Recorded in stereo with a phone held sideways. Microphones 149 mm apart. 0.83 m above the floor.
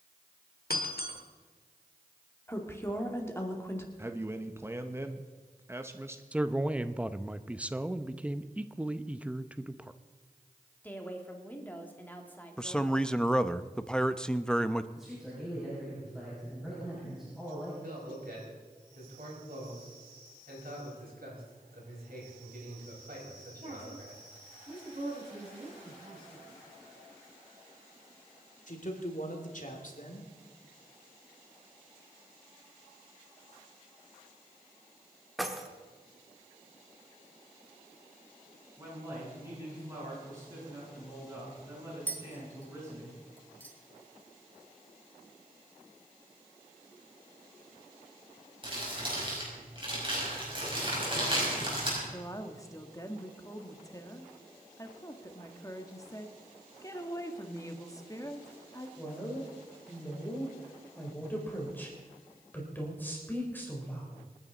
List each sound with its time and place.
0.7 s breaking glass: 85° left, 1.6 m
2.5 s a woman speaking: 15° left (ahead or behind), 2.5 m
4.0 s a man speaking: 15° right (ahead or behind), 0.8 m
6.3 s a man speaking: 10° right (ahead or behind), 0.6 m
10.8 s a woman speaking: 10° left (ahead or behind), 2 m
12.6 s a man speaking: 5° left (ahead or behind), 0.6 m
15.0 s a man speaking: centre (ahead or behind), 6.5 m
17.8 s a man speaking: 80° right, 6 m
23.6 s a woman speaking: 45° right (ahead or behind), 5.5 m
28.7 s a man speaking: 60° left (ahead or behind), 2.5 m
35.4 s keys jangling: centre (ahead or behind), 1.4 m
38.8 s a man speaking: 20° right (ahead or behind), 9 m
42.1 s tapping: 10° left (ahead or behind), 2 m
48.6 s crumpling: 35° right (ahead or behind), 5.5 m
52.1 s a woman speaking: 20° left (ahead or behind), 1.4 m
59.0 s a woman speaking: 10° left (ahead or behind), 3.5 m